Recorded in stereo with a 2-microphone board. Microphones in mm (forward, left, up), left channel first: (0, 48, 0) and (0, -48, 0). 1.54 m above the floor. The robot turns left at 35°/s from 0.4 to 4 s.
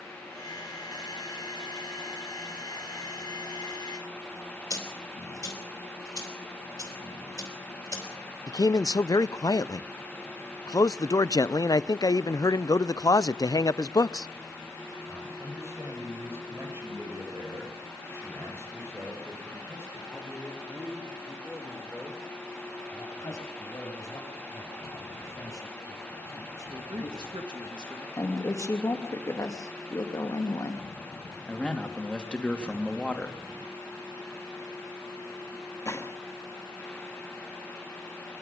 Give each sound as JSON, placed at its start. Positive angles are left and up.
{"t": 4.7, "sound": "a dropped coin", "side_deg": 40, "distance_m": 4.5}
{"t": 8.5, "sound": "a man speaking", "side_deg": 40, "distance_m": 0.5}
{"t": 15.1, "sound": "a man speaking", "side_deg": -30, "distance_m": 7.5}
{"t": 20.1, "sound": "a man speaking", "side_deg": 5, "distance_m": 4.5}
{"t": 22.9, "sound": "a man speaking", "side_deg": 35, "distance_m": 8.0}
{"t": 26.7, "sound": "a man speaking", "side_deg": -55, "distance_m": 2.5}
{"t": 28.2, "sound": "a woman speaking", "side_deg": 35, "distance_m": 3.0}
{"t": 31.5, "sound": "a man speaking", "side_deg": 10, "distance_m": 3.0}
{"t": 35.9, "sound": "a gunshot", "side_deg": 30, "distance_m": 1.3}